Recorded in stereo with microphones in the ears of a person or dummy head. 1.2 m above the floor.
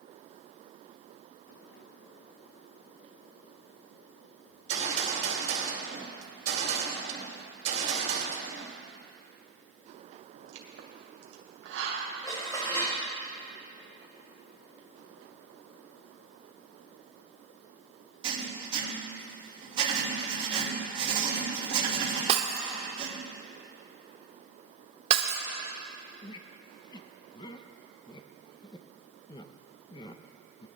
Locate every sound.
4.5 s a gunshot: 40° right (ahead or behind), 3.5 m
10.4 s a pop: 80° right, 2.5 m
12.2 s dishes clattering: 20° left (ahead or behind), 4 m
18.2 s writing: 30° right (ahead or behind), 3 m
22.3 s breaking glass: 35° right (ahead or behind), 1.4 m
26.2 s a squeak: 25° left (ahead or behind), 0.6 m